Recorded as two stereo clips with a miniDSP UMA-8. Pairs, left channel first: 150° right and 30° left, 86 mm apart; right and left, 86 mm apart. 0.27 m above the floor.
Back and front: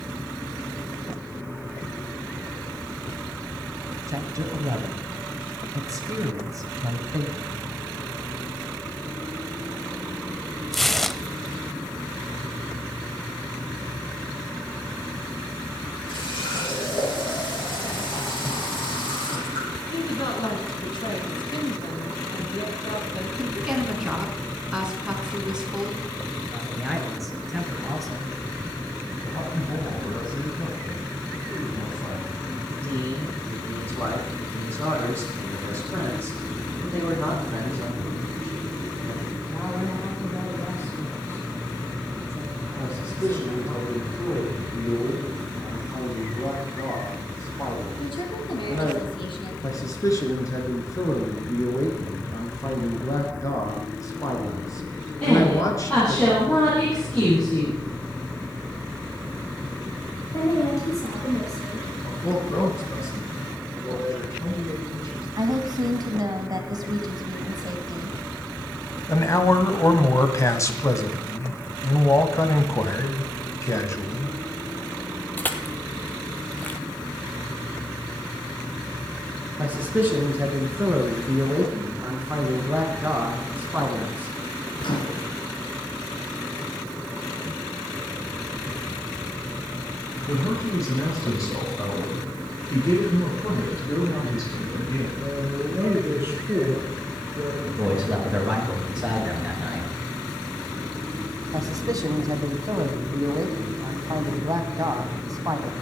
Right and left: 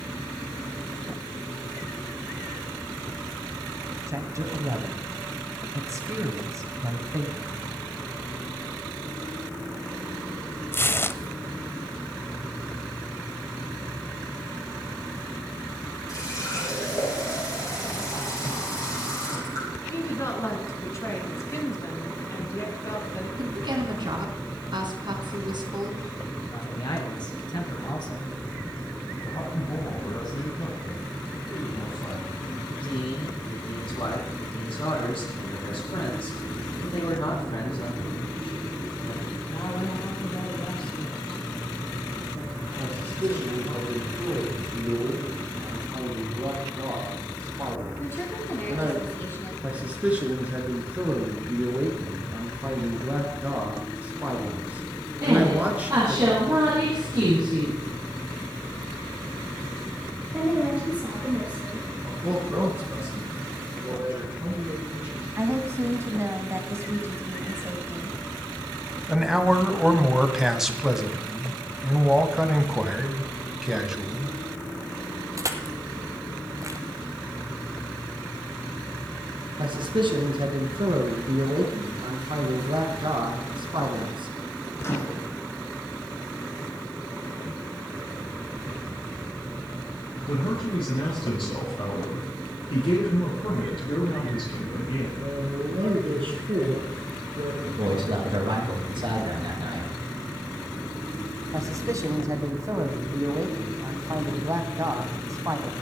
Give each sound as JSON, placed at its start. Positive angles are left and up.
{"t": 4.1, "sound": "a man speaking", "azimuth_deg": 55, "distance_m": 1.9}
{"t": 10.7, "sound": "tearing paper", "azimuth_deg": -65, "distance_m": 0.5}
{"t": 16.1, "sound": "a running tap", "azimuth_deg": -135, "distance_m": 6.0}
{"t": 19.9, "sound": "a woman speaking", "azimuth_deg": -145, "distance_m": 3.0}
{"t": 23.4, "sound": "a woman speaking", "azimuth_deg": 110, "distance_m": 3.5}
{"t": 26.5, "sound": "a man speaking", "azimuth_deg": -60, "distance_m": 4.0}
{"t": 29.2, "sound": "a man speaking", "azimuth_deg": -120, "distance_m": 8.0}
{"t": 32.7, "sound": "a man speaking", "azimuth_deg": -90, "distance_m": 9.5}
{"t": 39.5, "sound": "a woman speaking", "azimuth_deg": -95, "distance_m": 9.0}
{"t": 42.8, "sound": "a man speaking", "azimuth_deg": 150, "distance_m": 8.5}
{"t": 48.0, "sound": "a woman speaking", "azimuth_deg": -155, "distance_m": 5.0}
{"t": 49.6, "sound": "a man speaking", "azimuth_deg": 160, "distance_m": 3.0}
{"t": 55.2, "sound": "a woman speaking", "azimuth_deg": 135, "distance_m": 9.0}
{"t": 60.3, "sound": "a woman speaking", "azimuth_deg": 165, "distance_m": 4.0}
{"t": 62.0, "sound": "a man speaking", "azimuth_deg": 155, "distance_m": 9.5}
{"t": 65.4, "sound": "a woman speaking", "azimuth_deg": 40, "distance_m": 2.5}
{"t": 69.1, "sound": "a man speaking", "azimuth_deg": 170, "distance_m": 1.8}
{"t": 75.4, "sound": "crushing", "azimuth_deg": 140, "distance_m": 1.3}
{"t": 79.6, "sound": "a man speaking", "azimuth_deg": 95, "distance_m": 3.5}
{"t": 84.8, "sound": "a microwave", "azimuth_deg": -150, "distance_m": 3.0}
{"t": 90.3, "sound": "a man speaking", "azimuth_deg": -100, "distance_m": 6.0}
{"t": 95.2, "sound": "a man speaking", "azimuth_deg": 90, "distance_m": 6.0}
{"t": 97.7, "sound": "a man speaking", "azimuth_deg": 105, "distance_m": 5.5}
{"t": 101.5, "sound": "a man speaking", "azimuth_deg": 55, "distance_m": 1.9}